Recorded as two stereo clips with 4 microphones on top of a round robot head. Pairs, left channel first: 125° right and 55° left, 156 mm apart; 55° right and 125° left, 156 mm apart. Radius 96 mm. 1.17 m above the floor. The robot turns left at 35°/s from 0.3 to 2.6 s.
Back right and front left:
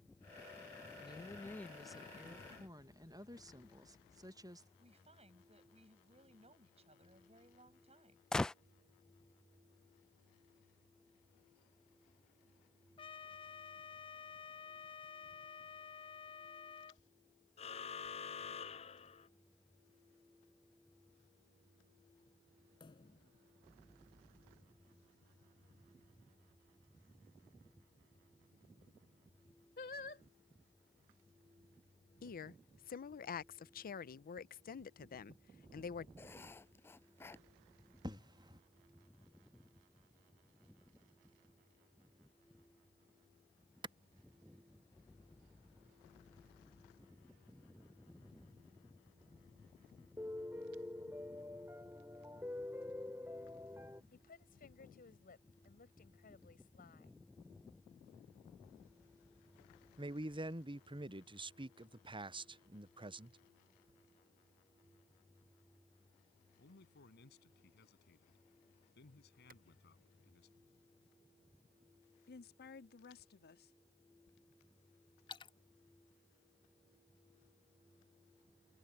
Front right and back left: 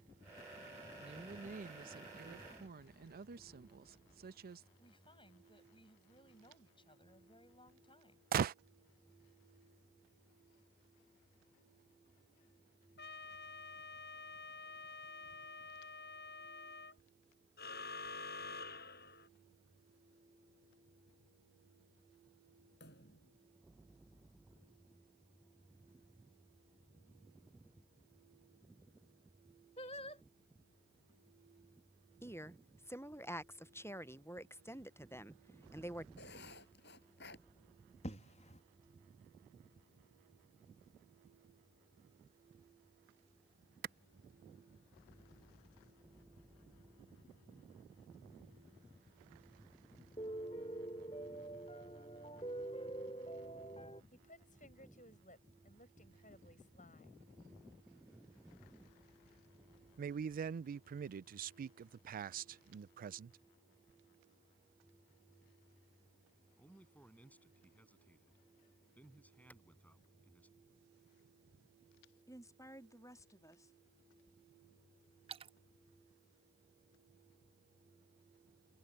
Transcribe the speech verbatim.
Name remained missing ear, horn, and other symbols, such as... We find that we have really known each other a very long time. Here, similar acts of charity were extended to them, and they were... He put his finger to his lip and looked incredibly sly. May we then be permitted to speak of the past in the present? Only for an instant he hesitated. Then his hand went up to his... It inspired the rest of us.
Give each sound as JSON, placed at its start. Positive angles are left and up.
{"t": 1.0, "sound": "a woman speaking", "azimuth_deg": 175}
{"t": 4.8, "sound": "a woman speaking", "azimuth_deg": 5}
{"t": 8.3, "sound": "a gunshot", "azimuth_deg": 150}
{"t": 13.0, "sound": "a trumpet", "azimuth_deg": -70}
{"t": 17.6, "sound": "a car horn", "azimuth_deg": -75}
{"t": 22.8, "sound": "a pop", "azimuth_deg": -65}
{"t": 29.8, "sound": "singing", "azimuth_deg": -105}
{"t": 32.2, "sound": "a woman speaking", "azimuth_deg": -125}
{"t": 36.2, "sound": "writing", "azimuth_deg": -50}
{"t": 38.0, "sound": "an explosion", "azimuth_deg": -10}
{"t": 43.8, "sound": "a clap", "azimuth_deg": 115}
{"t": 50.2, "sound": "a piano", "azimuth_deg": -15}
{"t": 54.1, "sound": "a woman speaking", "azimuth_deg": -95}
{"t": 60.0, "sound": "a man speaking", "azimuth_deg": 110}
{"t": 66.6, "sound": "a man speaking", "azimuth_deg": -135}
{"t": 69.5, "sound": "a clap", "azimuth_deg": 25}
{"t": 72.3, "sound": "a woman speaking", "azimuth_deg": -125}
{"t": 75.3, "sound": "a splash", "azimuth_deg": 175}